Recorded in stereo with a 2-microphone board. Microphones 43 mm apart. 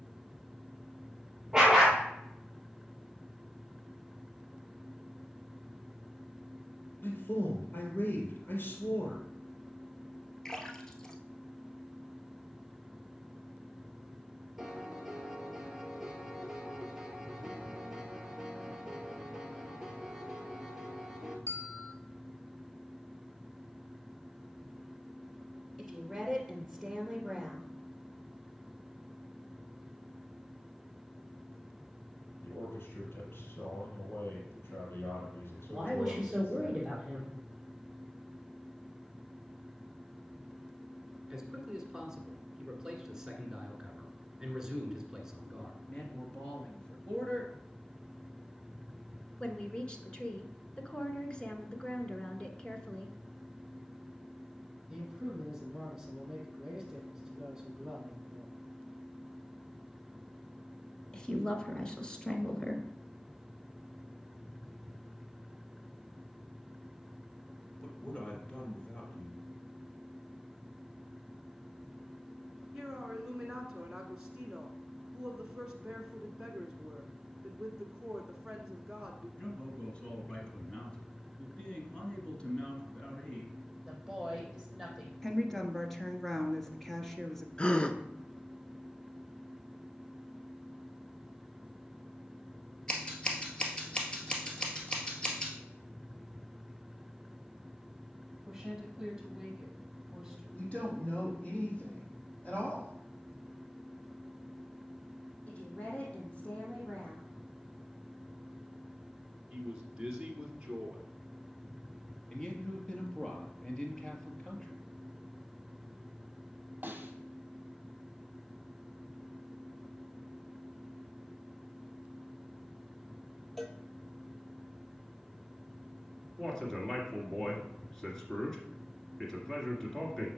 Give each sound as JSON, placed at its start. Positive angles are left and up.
{"t": 1.5, "sound": "a dog barking", "side_deg": -15, "distance_m": 4.5}
{"t": 7.0, "sound": "a man speaking", "side_deg": 55, "distance_m": 3.0}
{"t": 10.4, "sound": "a splash", "side_deg": 10, "distance_m": 0.9}
{"t": 14.6, "sound": "a piano", "side_deg": -10, "distance_m": 1.5}
{"t": 21.5, "sound": "a bell", "side_deg": 60, "distance_m": 0.8}
{"t": 25.8, "sound": "a woman speaking", "side_deg": -5, "distance_m": 2.5}
{"t": 32.4, "sound": "a man speaking", "side_deg": 65, "distance_m": 3.5}
{"t": 35.7, "sound": "a woman speaking", "side_deg": 5, "distance_m": 3.0}
{"t": 41.3, "sound": "a man speaking", "side_deg": -15, "distance_m": 1.5}
{"t": 45.9, "sound": "a man speaking", "side_deg": 20, "distance_m": 1.8}
{"t": 49.4, "sound": "a woman speaking", "side_deg": 25, "distance_m": 1.2}
{"t": 54.9, "sound": "a man speaking", "side_deg": -10, "distance_m": 4.5}
{"t": 61.1, "sound": "a woman speaking", "side_deg": 20, "distance_m": 1.1}
{"t": 67.8, "sound": "a man speaking", "side_deg": 30, "distance_m": 1.6}
{"t": 72.7, "sound": "a woman speaking", "side_deg": -5, "distance_m": 1.2}
{"t": 79.4, "sound": "a man speaking", "side_deg": 20, "distance_m": 1.6}
{"t": 83.9, "sound": "a woman speaking", "side_deg": 0, "distance_m": 4.0}
{"t": 85.2, "sound": "a woman speaking", "side_deg": 5, "distance_m": 1.3}
{"t": 87.6, "sound": "a gasp", "side_deg": 25, "distance_m": 0.6}
{"t": 92.9, "sound": "scissors", "side_deg": 20, "distance_m": 1.8}
{"t": 98.5, "sound": "a woman speaking", "side_deg": -5, "distance_m": 4.0}
{"t": 100.5, "sound": "a man speaking", "side_deg": 25, "distance_m": 5.0}
{"t": 105.5, "sound": "a woman speaking", "side_deg": 30, "distance_m": 4.0}
{"t": 109.5, "sound": "a man speaking", "side_deg": -15, "distance_m": 1.4}
{"t": 112.3, "sound": "a man speaking", "side_deg": 15, "distance_m": 1.9}
{"t": 116.8, "sound": "a snare drum", "side_deg": -45, "distance_m": 1.1}
{"t": 123.6, "sound": "a cowbell", "side_deg": 5, "distance_m": 0.8}
{"t": 126.4, "sound": "a man speaking", "side_deg": 10, "distance_m": 2.0}